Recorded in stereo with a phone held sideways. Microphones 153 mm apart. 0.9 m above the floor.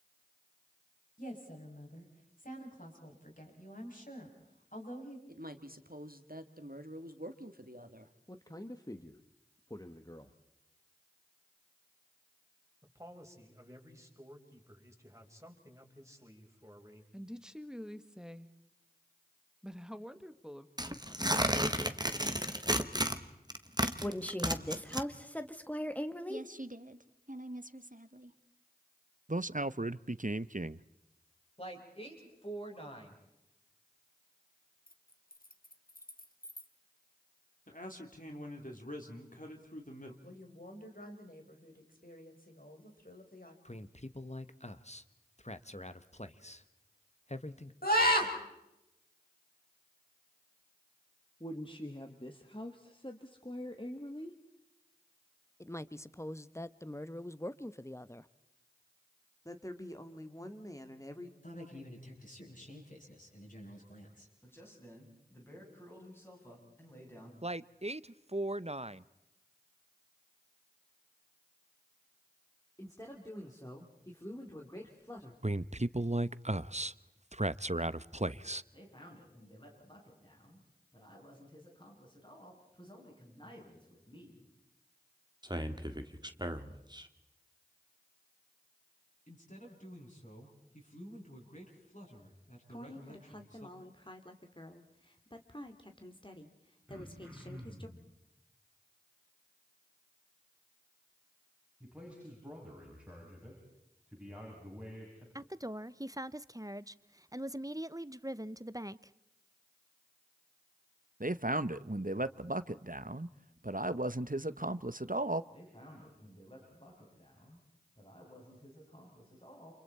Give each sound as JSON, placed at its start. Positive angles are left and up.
{"t": 1.2, "sound": "a woman speaking", "side_deg": 60, "distance_m": 7.0}
{"t": 5.3, "sound": "a woman speaking", "side_deg": -70, "distance_m": 1.9}
{"t": 8.3, "sound": "a man speaking", "side_deg": 25, "distance_m": 1.2}
{"t": 12.8, "sound": "a man speaking", "side_deg": -20, "distance_m": 4.5}
{"t": 17.1, "sound": "a woman speaking", "side_deg": -5, "distance_m": 1.5}
{"t": 20.8, "sound": "tearing paper", "side_deg": -25, "distance_m": 1.3}
{"t": 24.0, "sound": "a woman speaking", "side_deg": 10, "distance_m": 1.6}
{"t": 26.3, "sound": "a woman speaking", "side_deg": -60, "distance_m": 1.5}
{"t": 29.3, "sound": "a man speaking", "side_deg": -55, "distance_m": 0.6}
{"t": 31.6, "sound": "a woman speaking", "side_deg": 40, "distance_m": 6.5}
{"t": 34.9, "sound": "keys jangling", "side_deg": 70, "distance_m": 1.4}
{"t": 37.7, "sound": "a man speaking", "side_deg": 60, "distance_m": 3.0}
{"t": 40.2, "sound": "a woman speaking", "side_deg": 65, "distance_m": 4.0}
{"t": 43.6, "sound": "a man speaking", "side_deg": 45, "distance_m": 1.2}
{"t": 47.8, "sound": "a scream", "side_deg": 80, "distance_m": 5.5}
{"t": 51.4, "sound": "a woman speaking", "side_deg": 35, "distance_m": 1.7}
{"t": 55.6, "sound": "a woman speaking", "side_deg": 20, "distance_m": 0.7}
{"t": 59.5, "sound": "a woman speaking", "side_deg": 20, "distance_m": 1.8}
{"t": 61.4, "sound": "a man speaking", "side_deg": 60, "distance_m": 8.5}
{"t": 64.4, "sound": "a man speaking", "side_deg": 15, "distance_m": 8.5}
{"t": 67.4, "sound": "a woman speaking", "side_deg": -45, "distance_m": 0.6}
{"t": 72.8, "sound": "a man speaking", "side_deg": 20, "distance_m": 3.0}
{"t": 75.4, "sound": "a man speaking", "side_deg": -45, "distance_m": 0.6}
{"t": 78.7, "sound": "a man speaking", "side_deg": 35, "distance_m": 8.5}
{"t": 85.4, "sound": "a man speaking", "side_deg": -30, "distance_m": 1.7}
{"t": 89.3, "sound": "a man speaking", "side_deg": 55, "distance_m": 7.5}
{"t": 92.7, "sound": "a woman speaking", "side_deg": 35, "distance_m": 2.0}
{"t": 96.9, "sound": "throat clearing", "side_deg": -10, "distance_m": 9.5}
{"t": 101.8, "sound": "a man speaking", "side_deg": -10, "distance_m": 7.0}
{"t": 105.3, "sound": "a woman speaking", "side_deg": -25, "distance_m": 0.6}
{"t": 111.2, "sound": "a man speaking", "side_deg": -60, "distance_m": 0.7}
{"t": 115.5, "sound": "a man speaking", "side_deg": 40, "distance_m": 6.5}